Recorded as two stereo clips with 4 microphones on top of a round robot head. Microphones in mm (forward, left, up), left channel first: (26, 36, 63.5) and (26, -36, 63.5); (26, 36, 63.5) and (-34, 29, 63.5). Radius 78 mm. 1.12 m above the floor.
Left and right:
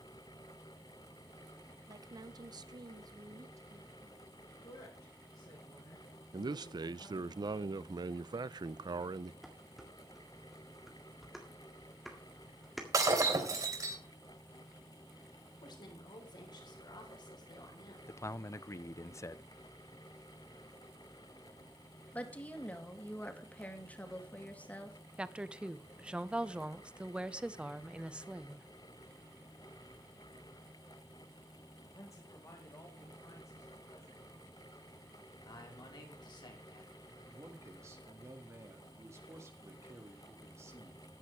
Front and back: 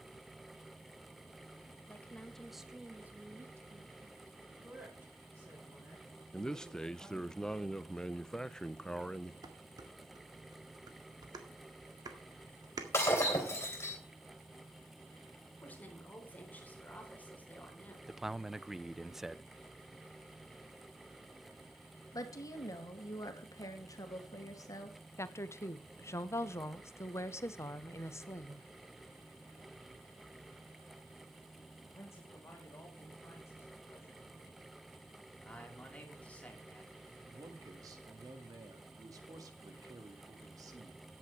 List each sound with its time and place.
1.9 s a woman speaking: 55° right, 1.1 m; by 4.4 s 140° right, 1.9 m
4.6 s a woman speaking: 130° left, 8 m
6.3 s a man speaking: 75° right, 0.6 m
9.4 s dishes clattering: straight behind, 1.8 m
12.9 s breaking glass: 50° right, 3.5 m
15.6 s a woman speaking: 70° left, 3.5 m
18.1 s a man speaking: 105° left, 0.7 m
22.1 s a woman speaking: 20° left, 2.5 m
25.2 s a woman speaking: 15° right, 1.0 m
31.8 s a man speaking: 45° left, 3 m
35.4 s a man speaking: 75° left, 4 m
37.3 s a man speaking: 145° right, 1.9 m